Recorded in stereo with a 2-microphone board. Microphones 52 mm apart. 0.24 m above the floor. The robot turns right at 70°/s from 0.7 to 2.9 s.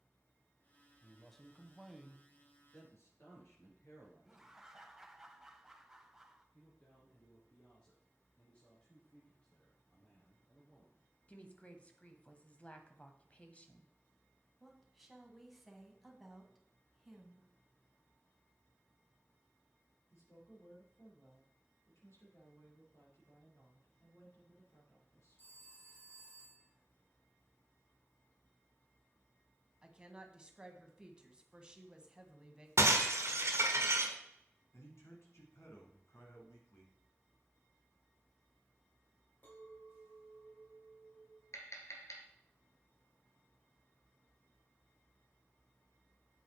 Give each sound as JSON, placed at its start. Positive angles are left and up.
{"t": 1.0, "sound": "a man speaking", "side_deg": 10, "distance_m": 0.9}
{"t": 2.7, "sound": "a man speaking", "side_deg": 75, "distance_m": 3.5}
{"t": 4.2, "sound": "laughter", "side_deg": -10, "distance_m": 1.2}
{"t": 6.5, "sound": "a man speaking", "side_deg": 30, "distance_m": 3.0}
{"t": 11.3, "sound": "a woman speaking", "side_deg": 25, "distance_m": 1.1}
{"t": 14.6, "sound": "a woman speaking", "side_deg": 0, "distance_m": 2.0}
{"t": 20.1, "sound": "a woman speaking", "side_deg": 65, "distance_m": 4.5}
{"t": 25.4, "sound": "a phone ringing", "side_deg": 50, "distance_m": 3.0}
{"t": 29.8, "sound": "a woman speaking", "side_deg": -20, "distance_m": 1.4}
{"t": 32.8, "sound": "breaking glass", "side_deg": -60, "distance_m": 1.4}
{"t": 34.7, "sound": "a man speaking", "side_deg": 60, "distance_m": 3.0}
{"t": 39.4, "sound": "a clink", "side_deg": 35, "distance_m": 3.0}
{"t": 41.5, "sound": "tapping", "side_deg": 80, "distance_m": 1.9}